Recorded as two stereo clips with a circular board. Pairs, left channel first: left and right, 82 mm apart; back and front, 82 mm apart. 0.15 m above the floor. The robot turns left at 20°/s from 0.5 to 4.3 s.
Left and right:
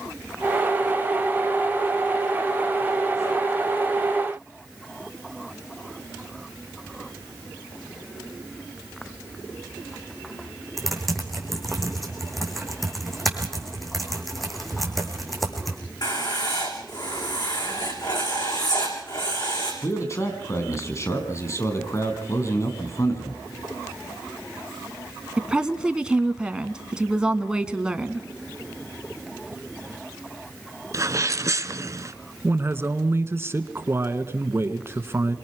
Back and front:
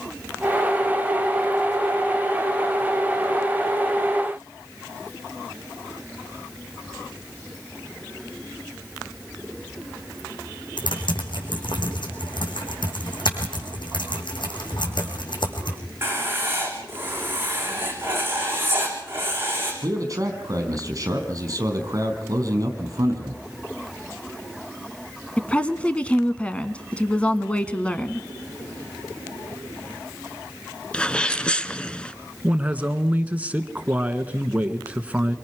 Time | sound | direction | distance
10.8 | typing on a keyboard | straight behind | 5 m
16.0 | writing | 60° left | 7.5 m
19.8 | a man speaking | 40° left | 5 m
25.4 | a woman speaking | 145° right | 1.2 m
30.9 | a sneeze | 110° right | 1.5 m
32.4 | a man speaking | 60° right | 1.5 m